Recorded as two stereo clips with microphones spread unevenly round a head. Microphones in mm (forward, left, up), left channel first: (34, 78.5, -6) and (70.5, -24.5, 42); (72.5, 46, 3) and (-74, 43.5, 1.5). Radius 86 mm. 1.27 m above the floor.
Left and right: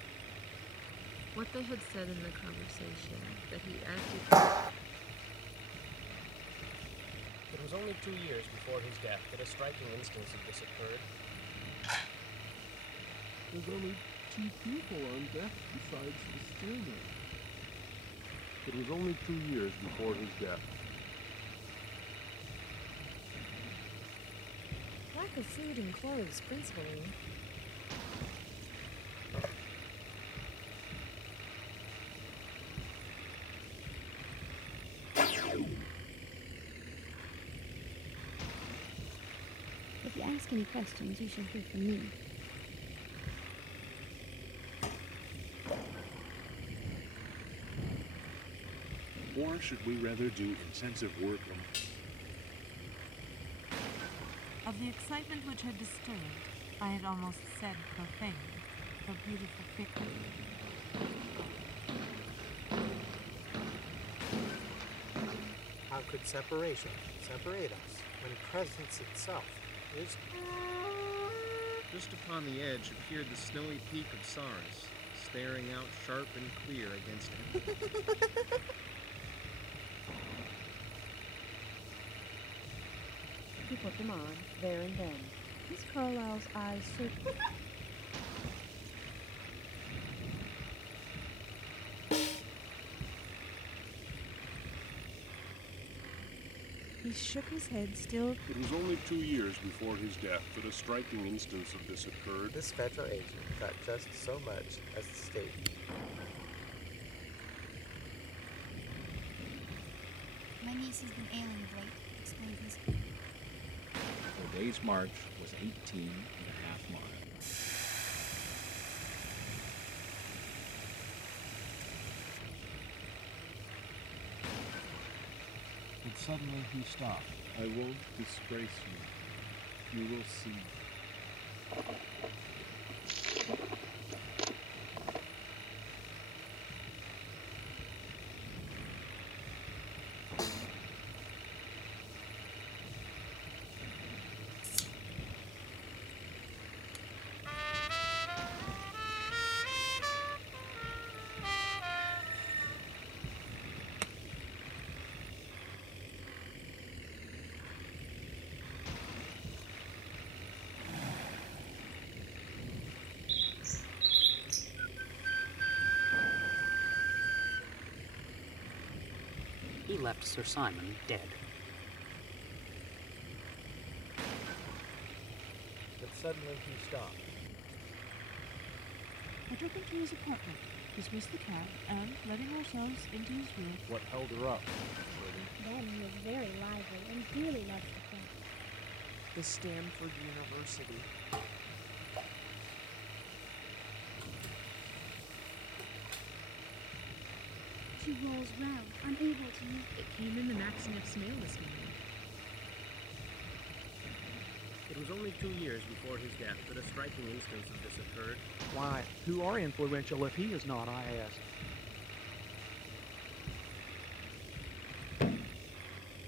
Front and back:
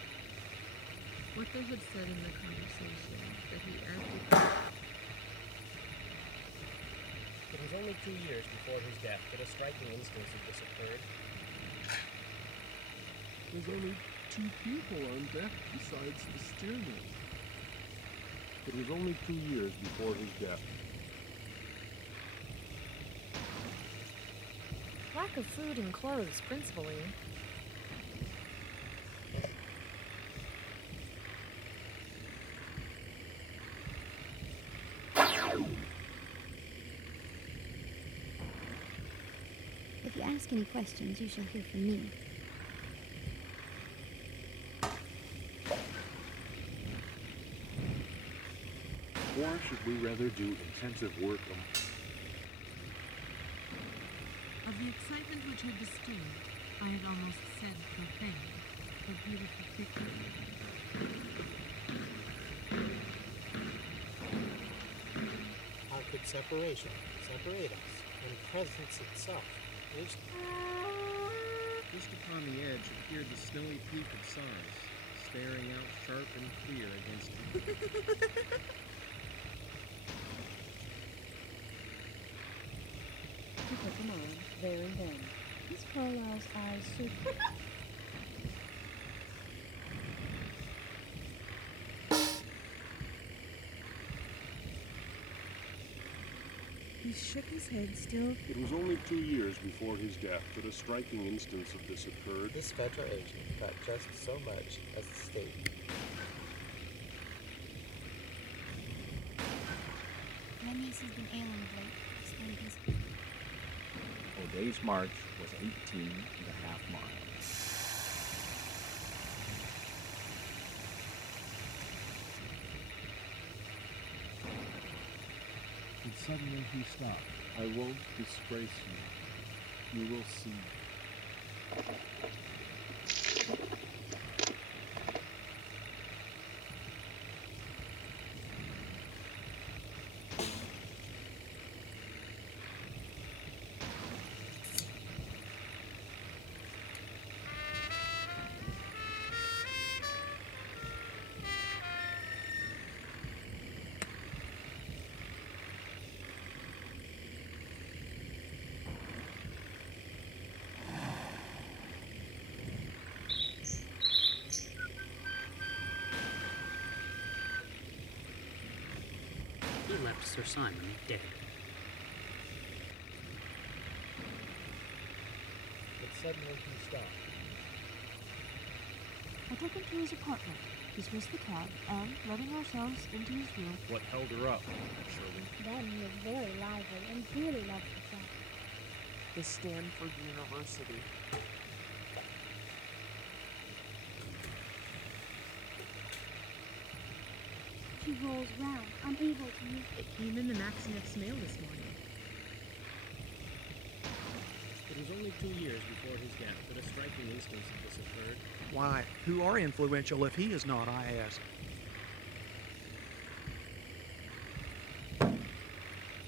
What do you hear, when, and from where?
1.4 s a woman speaking: 10° left; by 4.2 s 15° left
4.3 s a clap: 10° right
7.5 s a man speaking: 50° right
11.8 s a clap: 15° left
13.5 s a woman speaking: 130° right
18.7 s a man speaking: 55° left
25.1 s a woman speaking: 100° left
29.3 s a door slam: 35° left
35.1 s a whoosh: 100° left
40.0 s a woman speaking: 125° right
44.8 s dishes clattering: 95° left
49.4 s a man speaking: 75° right
51.7 s dishes clattering: 110° left
54.6 s a woman speaking: straight ahead
60.0 s footsteps: 35° right; by 65.5 s 15° right
65.9 s a man speaking: 45° left
70.3 s a flute: 35° left
71.9 s a man speaking: 20° left
77.5 s laughter: 10° right
83.7 s a woman speaking: 40° left
87.2 s a giggle: 110° right
92.1 s a snare drum: 140° left
97.0 s a woman speaking: 25° left
98.5 s a man speaking: 55° right
102.5 s a man speaking: 50° left
105.7 s a camera shutter: 40° right
110.6 s a woman speaking: 60° right
112.9 s a thud: 15° right
114.4 s a man speaking: 100° right
117.4 s frying: 110° right
126.0 s a man speaking: 45° right
127.5 s a man speaking: 110° right
131.7 s a splash: 130° right
140.4 s a snare drum: 45° left
144.6 s a pop: 20° left
147.4 s a trumpet: 10° left
151.9 s a squeak: 50° right
154.0 s chopping: 40° right
160.8 s a whoosh: 90° right
163.3 s a bird: 85° right
165.0 s a flute: 80° right
169.9 s a man speaking: 10° right
176.0 s a man speaking: 35° left
179.5 s a woman speaking: 105° right
183.9 s a man speaking: 135° right
185.6 s a woman speaking: 110° right
189.3 s a woman speaking: 100° right
191.3 s dishes clattering: 35° right
198.0 s a woman speaking: 95° right
199.9 s a woman speaking: 85° right
204.9 s a man speaking: 35° left
208.7 s a man speaking: 175° right
215.2 s a thud: 125° left